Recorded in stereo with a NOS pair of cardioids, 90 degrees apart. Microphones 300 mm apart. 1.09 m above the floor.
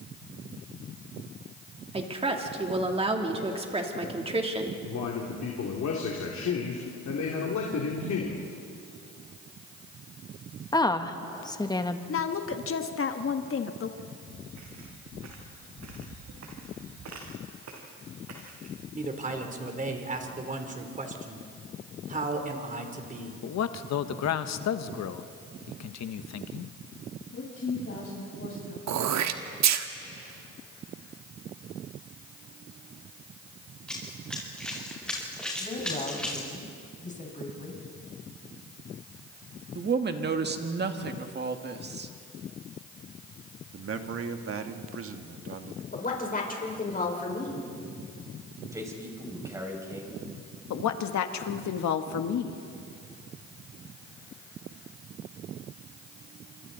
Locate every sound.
1.9 s a woman speaking: 20° right, 3 m
4.8 s a man speaking: 65° left, 3 m
10.7 s a woman speaking: 15° left, 1.4 m
12.1 s a woman speaking: 45° left, 1.4 m
14.0 s footsteps: 60° right, 5.5 m
18.9 s a man speaking: 25° right, 3.5 m
23.4 s a man speaking: 65° left, 1.2 m
27.3 s a woman speaking: 45° left, 8 m
28.9 s throat clearing: 65° right, 1.3 m
33.9 s running footsteps: 5° left, 6.5 m
35.6 s a woman speaking: 25° left, 6 m
39.8 s a woman speaking: 35° right, 1.9 m
43.7 s a man speaking: 45° right, 1.8 m
45.9 s a woman speaking: 30° left, 5 m
48.7 s a man speaking: 10° right, 6 m
50.7 s a woman speaking: 70° left, 1.6 m